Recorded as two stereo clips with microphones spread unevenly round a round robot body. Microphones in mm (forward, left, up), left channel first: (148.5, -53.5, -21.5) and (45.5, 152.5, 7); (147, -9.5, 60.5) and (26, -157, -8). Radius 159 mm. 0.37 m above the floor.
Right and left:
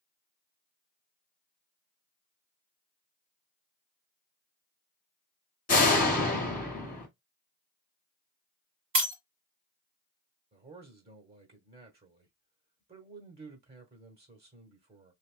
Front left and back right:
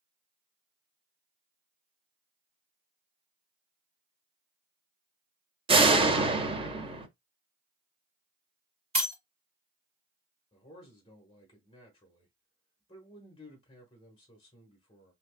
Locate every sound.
5.7 s a door slam: 105° right, 0.9 m
8.9 s breaking glass: 170° left, 2 m
10.5 s a man speaking: 130° left, 1.1 m